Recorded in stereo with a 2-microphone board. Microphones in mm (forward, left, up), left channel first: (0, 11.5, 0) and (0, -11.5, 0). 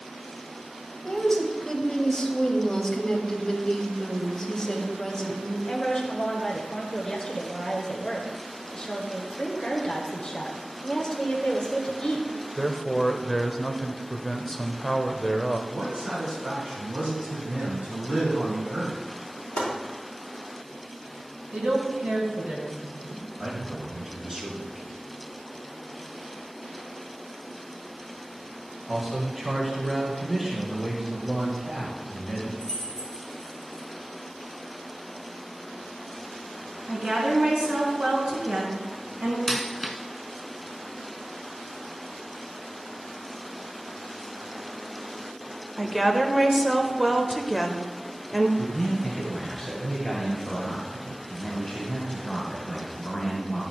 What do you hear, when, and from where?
1.1 s a woman speaking: 25° left (ahead or behind), 1.7 m
5.7 s a woman speaking: 25° left (ahead or behind), 1.3 m
12.6 s a man speaking: 15° left (ahead or behind), 0.9 m
15.7 s a man speaking: 70° right (ahead or behind), 5 m
19.6 s chopping: 30° left (ahead or behind), 4 m
21.5 s a woman speaking: 65° right (ahead or behind), 2.5 m
23.4 s a man speaking: 50° right (ahead or behind), 4 m
28.9 s a man speaking: 20° right (ahead or behind), 1.8 m
32.6 s keys jangling: 25° left (ahead or behind), 3.5 m
36.9 s a woman speaking: 60° right (ahead or behind), 4 m
39.5 s a dropped coin: 10° left (ahead or behind), 1.0 m
45.8 s a woman speaking: 5° right (ahead or behind), 1.0 m
48.6 s a man speaking: 30° left (ahead or behind), 2 m